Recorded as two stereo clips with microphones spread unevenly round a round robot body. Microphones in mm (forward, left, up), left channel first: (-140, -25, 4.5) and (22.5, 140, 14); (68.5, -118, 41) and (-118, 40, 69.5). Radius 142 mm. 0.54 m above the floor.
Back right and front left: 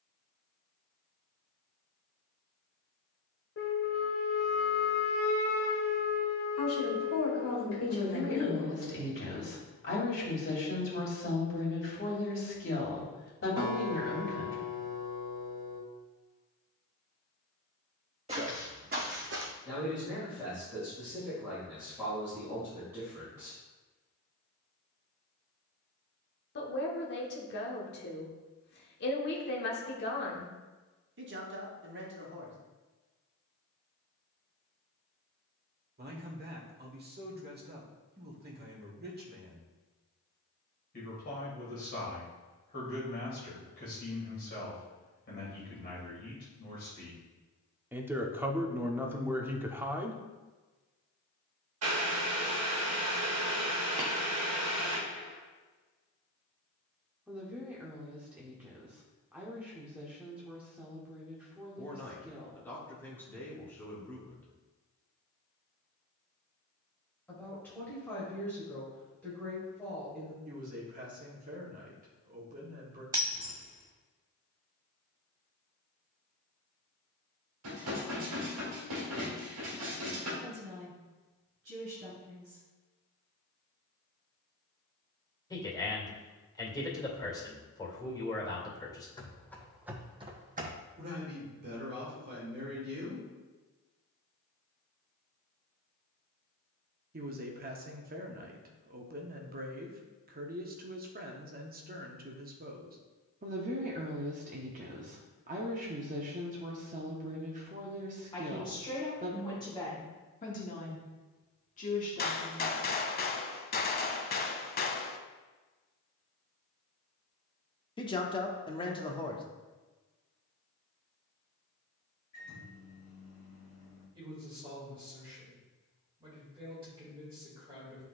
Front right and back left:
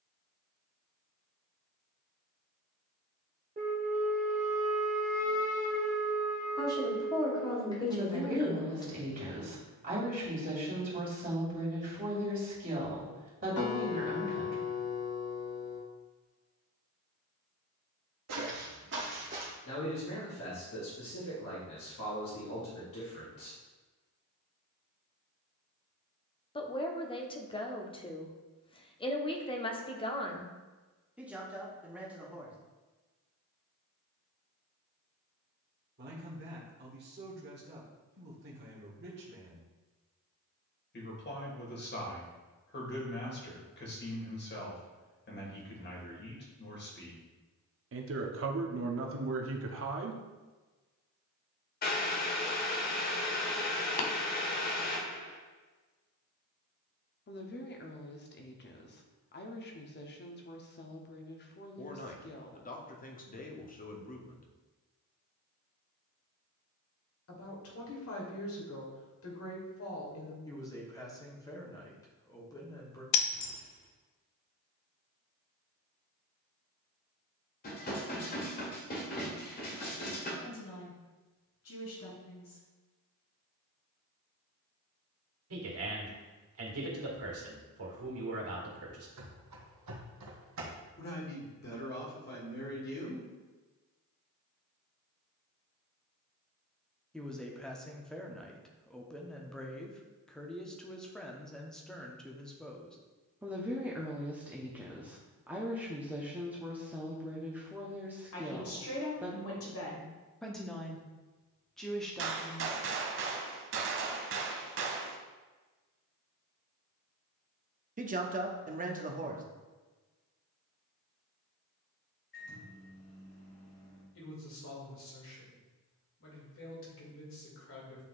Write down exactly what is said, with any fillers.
During the earliest ages, Irish musicians were celebrated for their skill, not only in their own country. Ain't there a cupboard nor nothing where he could hide? From the very earliest ages, Irish musicians were celebrated for their Or night. The skill. doctor thinks day will show improvement. About twenty-five years ago, the Great Fall in It was a passing fair night, open and br- He was a passing fair knight, open and brave, courteous to his friends and stern to his foes. From the very earliest ages, Irish musicians were celebrated for their I came skill. straight up Not and went to bed. twenty-nine. Jewish dumplings. He jumped up and ran to the horse. It was a solemn assertion, but it failed to convince the crowd of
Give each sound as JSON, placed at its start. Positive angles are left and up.
{"t": 3.6, "sound": "a flute", "azimuth_deg": -160, "distance_m": 1.4}
{"t": 6.6, "sound": "a woman speaking", "azimuth_deg": -110, "distance_m": 2.0}
{"t": 7.9, "sound": "a woman speaking", "azimuth_deg": -170, "distance_m": 2.5}
{"t": 13.6, "sound": "a guitar", "azimuth_deg": -30, "distance_m": 1.8}
{"t": 18.3, "sound": "footsteps", "azimuth_deg": 110, "distance_m": 1.8}
{"t": 19.6, "sound": "a man speaking", "azimuth_deg": -35, "distance_m": 2.5}
{"t": 26.6, "sound": "a woman speaking", "azimuth_deg": -100, "distance_m": 1.0}
{"t": 31.2, "sound": "a man speaking", "azimuth_deg": 50, "distance_m": 1.4}
{"t": 36.0, "sound": "a man speaking", "azimuth_deg": 90, "distance_m": 1.7}
{"t": 40.9, "sound": "a man speaking", "azimuth_deg": -80, "distance_m": 2.5}
{"t": 47.9, "sound": "a man speaking", "azimuth_deg": 125, "distance_m": 0.9}
{"t": 51.8, "sound": "boiling", "azimuth_deg": 10, "distance_m": 1.1}
{"t": 54.0, "sound": "tapping", "azimuth_deg": -30, "distance_m": 0.8}
{"t": 57.3, "sound": "a woman speaking", "azimuth_deg": -40, "distance_m": 1.0}
{"t": 61.8, "sound": "a man speaking", "azimuth_deg": -60, "distance_m": 1.1}
{"t": 67.3, "sound": "a woman speaking", "azimuth_deg": -50, "distance_m": 1.9}
{"t": 70.5, "sound": "a man speaking", "azimuth_deg": 15, "distance_m": 1.3}
{"t": 73.1, "sound": "breaking glass", "azimuth_deg": -35, "distance_m": 1.1}
{"t": 77.6, "sound": "dishes clattering", "azimuth_deg": 10, "distance_m": 1.6}
{"t": 80.4, "sound": "a woman speaking", "azimuth_deg": -10, "distance_m": 3.0}
{"t": 85.5, "sound": "a man speaking", "azimuth_deg": 155, "distance_m": 2.0}
{"t": 89.2, "sound": "running footsteps", "azimuth_deg": 155, "distance_m": 1.5}
{"t": 91.0, "sound": "a man speaking", "azimuth_deg": -5, "distance_m": 1.9}
{"t": 97.1, "sound": "a man speaking", "azimuth_deg": 35, "distance_m": 0.8}
{"t": 103.4, "sound": "a woman speaking", "azimuth_deg": 50, "distance_m": 0.8}
{"t": 108.3, "sound": "a woman speaking", "azimuth_deg": -60, "distance_m": 2.5}
{"t": 110.4, "sound": "a woman speaking", "azimuth_deg": -120, "distance_m": 1.0}
{"t": 112.2, "sound": "a gunshot", "azimuth_deg": 175, "distance_m": 0.8}
{"t": 118.0, "sound": "a man speaking", "azimuth_deg": 180, "distance_m": 0.9}
{"t": 122.3, "sound": "a microwave", "azimuth_deg": -75, "distance_m": 3.0}
{"t": 124.2, "sound": "a man speaking", "azimuth_deg": -25, "distance_m": 2.5}